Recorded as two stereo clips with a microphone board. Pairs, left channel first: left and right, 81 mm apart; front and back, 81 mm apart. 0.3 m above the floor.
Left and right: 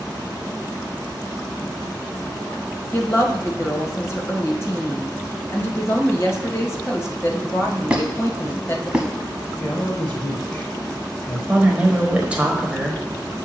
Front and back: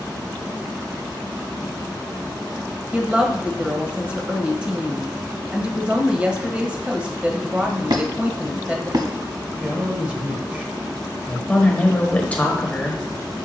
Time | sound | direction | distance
2.9 | a woman speaking | 110° left | 1.2 m
7.9 | a squeak | 165° right | 0.9 m
9.6 | a man speaking | 125° left | 1.1 m
11.5 | a woman speaking | 45° right | 1.1 m